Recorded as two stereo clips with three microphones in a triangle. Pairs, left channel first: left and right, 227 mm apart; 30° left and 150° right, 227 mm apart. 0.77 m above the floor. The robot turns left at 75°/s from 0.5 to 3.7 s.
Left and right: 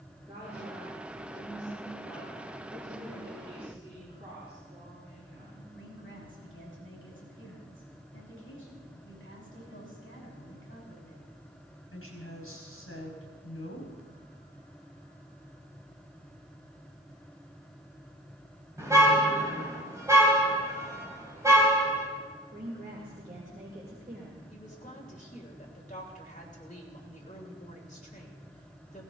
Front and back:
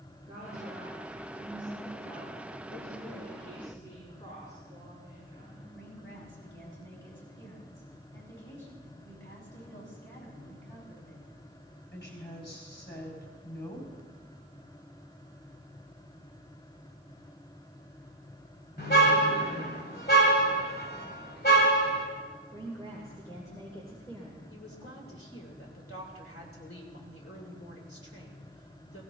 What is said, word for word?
guided landscaping looks different when you see crops along it. Green grass began to make its appearance, and occasionally we passed a hill scatteringly covered with it. And she has said no? Green grass began to make its appearance. He was glad to hear that the doctor had to leave on the early morning's train. The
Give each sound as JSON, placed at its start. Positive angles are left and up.
{"t": 0.3, "sound": "a woman speaking", "azimuth_deg": -155, "distance_m": 8.0}
{"t": 5.7, "sound": "a woman speaking", "azimuth_deg": 60, "distance_m": 5.5}
{"t": 11.9, "sound": "a woman speaking", "azimuth_deg": 70, "distance_m": 4.5}
{"t": 18.8, "sound": "a car horn", "azimuth_deg": -15, "distance_m": 2.5}
{"t": 22.5, "sound": "a woman speaking", "azimuth_deg": -45, "distance_m": 2.5}
{"t": 24.5, "sound": "a woman speaking", "azimuth_deg": 35, "distance_m": 3.0}